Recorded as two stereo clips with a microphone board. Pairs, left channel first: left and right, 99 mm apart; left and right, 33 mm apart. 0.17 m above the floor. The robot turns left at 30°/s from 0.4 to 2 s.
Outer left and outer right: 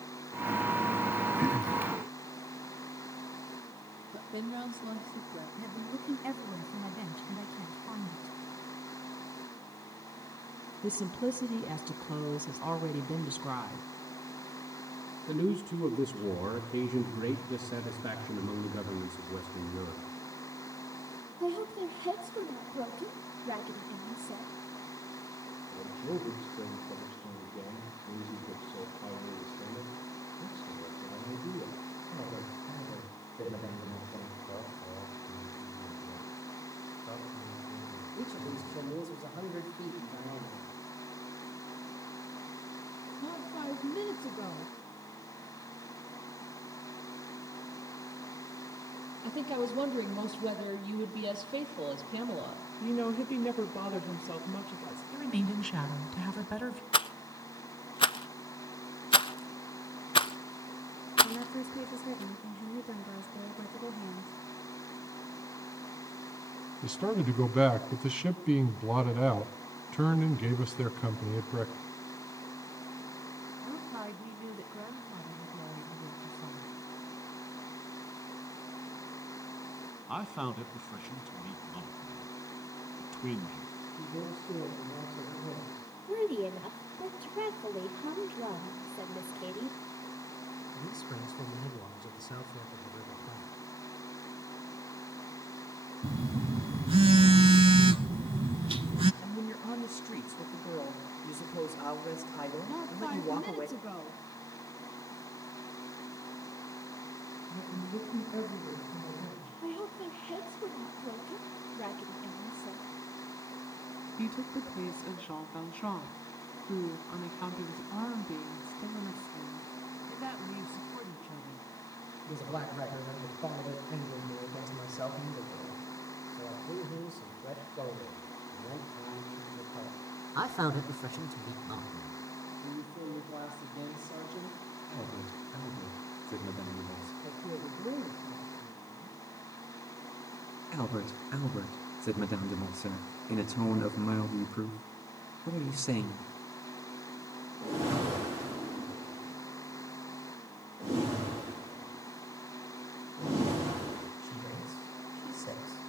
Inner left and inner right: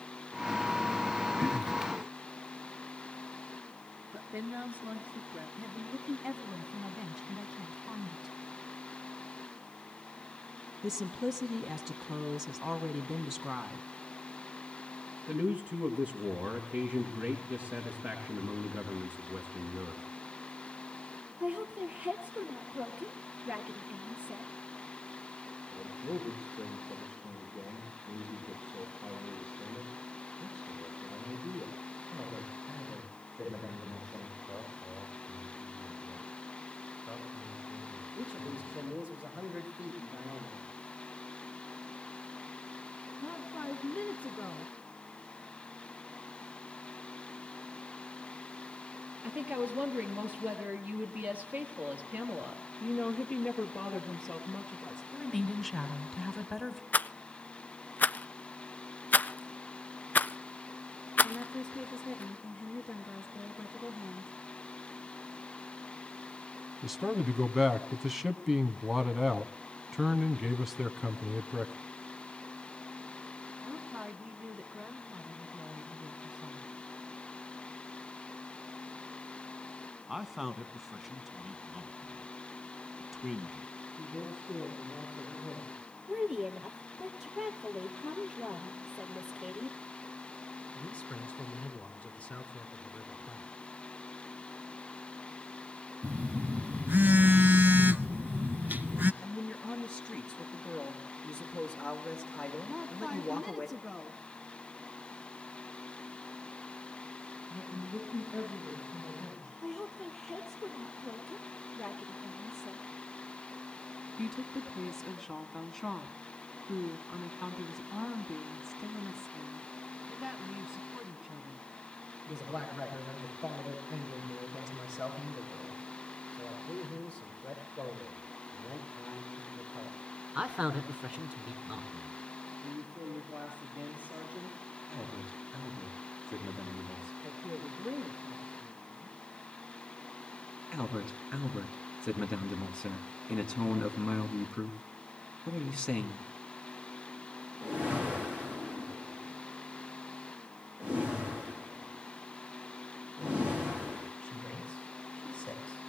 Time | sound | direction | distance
1.4 | throat clearing | 5° right (ahead or behind) | 2.5 m
4.1 | a woman speaking | 60° right (ahead or behind) | 2.0 m
5.6 | a woman speaking | 15° right (ahead or behind) | 1.0 m
10.8 | a woman speaking | 15° right (ahead or behind) | 1.7 m
15.3 | a man speaking | 40° right (ahead or behind) | 2.5 m
21.4 | a woman speaking | 40° right (ahead or behind) | 3 m
25.7 | a man speaking | 15° left (ahead or behind) | 6.5 m
32.1 | a man speaking | 5° right (ahead or behind) | 10 m
34.5 | a man speaking | 35° left (ahead or behind) | 8.5 m
38.1 | a man speaking | 35° right (ahead or behind) | 7 m
43.2 | a woman speaking | 55° left (ahead or behind) | 2.5 m
49.2 | a woman speaking | 50° right (ahead or behind) | 3.5 m
52.8 | a woman speaking | 20° left (ahead or behind) | 4 m
55.1 | a woman speaking | 5° left (ahead or behind) | 2 m
56.9 | a rattle | 60° left (ahead or behind) | 0.5 m
61.2 | a woman speaking | 25° left (ahead or behind) | 2.5 m
66.8 | a man speaking | 10° right (ahead or behind) | 1.0 m
73.6 | a woman speaking | 25° right (ahead or behind) | 1.4 m
80.1 | a man speaking | 5° right (ahead or behind) | 1.1 m
83.9 | a man speaking | 5° left (ahead or behind) | 8 m
86.1 | a woman speaking | 15° right (ahead or behind) | 3.5 m
90.8 | a man speaking | 45° left (ahead or behind) | 1.9 m
96.0 | a phone buzzing | 65° right (ahead or behind) | 0.8 m
99.2 | a man speaking | 25° left (ahead or behind) | 3 m
102.7 | a woman speaking | centre (ahead or behind) | 1.6 m
107.5 | a woman speaking | 10° left (ahead or behind) | 10 m
109.6 | a woman speaking | 10° left (ahead or behind) | 4 m
114.2 | a woman speaking | 10° left (ahead or behind) | 1.6 m
120.1 | a woman speaking | 20° right (ahead or behind) | 2.0 m
122.3 | a man speaking | 5° right (ahead or behind) | 7 m
126.3 | a man speaking | 30° left (ahead or behind) | 7 m
130.3 | a man speaking | 35° right (ahead or behind) | 1.6 m
132.6 | a woman speaking | 50° right (ahead or behind) | 5 m
134.9 | a man speaking | 20° left (ahead or behind) | 5.5 m
137.2 | a man speaking | 50° right (ahead or behind) | 3 m
140.7 | a man speaking | 30° left (ahead or behind) | 1.8 m
147.6 | a whoosh | 35° right (ahead or behind) | 9 m
154.2 | a man speaking | 35° left (ahead or behind) | 8.5 m